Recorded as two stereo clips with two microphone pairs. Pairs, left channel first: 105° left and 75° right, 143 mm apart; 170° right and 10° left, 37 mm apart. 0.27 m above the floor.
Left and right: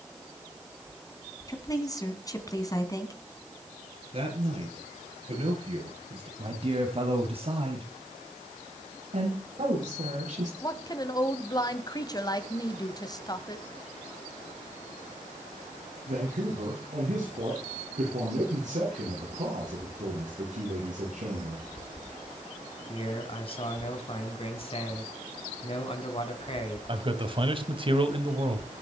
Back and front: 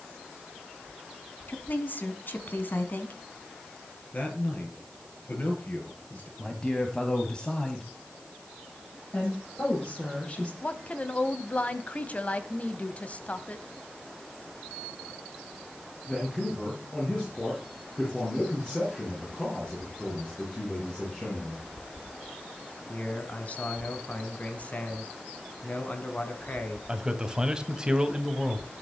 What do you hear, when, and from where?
1.5 s a woman speaking: 165° left, 2.5 m
4.1 s a man speaking: 120° right, 6.5 m
6.4 s a man speaking: 105° right, 1.8 m
9.1 s a woman speaking: 105° right, 9 m
10.6 s a woman speaking: 155° left, 1.4 m
16.1 s a man speaking: 100° right, 7.5 m
22.9 s a man speaking: 145° left, 3 m
26.9 s a man speaking: 50° right, 1.9 m